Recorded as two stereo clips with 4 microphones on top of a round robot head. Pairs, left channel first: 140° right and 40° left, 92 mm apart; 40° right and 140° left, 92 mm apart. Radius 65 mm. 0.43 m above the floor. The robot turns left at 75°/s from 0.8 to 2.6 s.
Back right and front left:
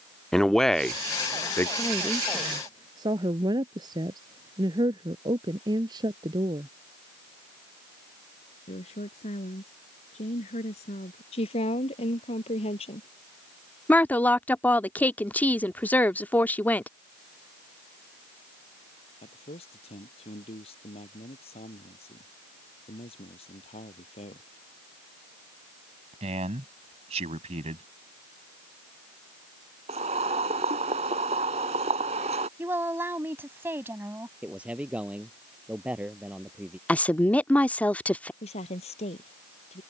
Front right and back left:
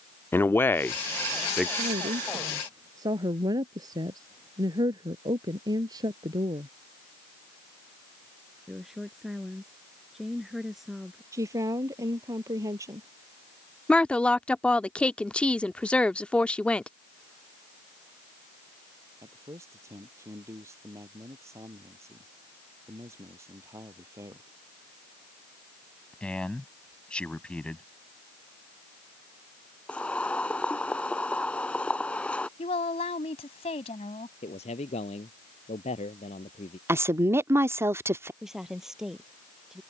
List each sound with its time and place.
0.3 s a man speaking: 60° right; by 1.7 s 130° right
1.8 s a woman speaking: 150° left; by 6.7 s 90° left
8.7 s a woman speaking: 135° right
11.3 s a woman speaking: 160° right
13.9 s a woman speaking: 100° right
19.2 s a man speaking: 160° right
26.1 s a man speaking: 40° left
29.9 s boiling: 35° left
32.6 s a woman speaking: 30° right
34.4 s a man speaking: 40° right
36.9 s a woman speaking: 165° left
38.4 s a woman speaking: 135° right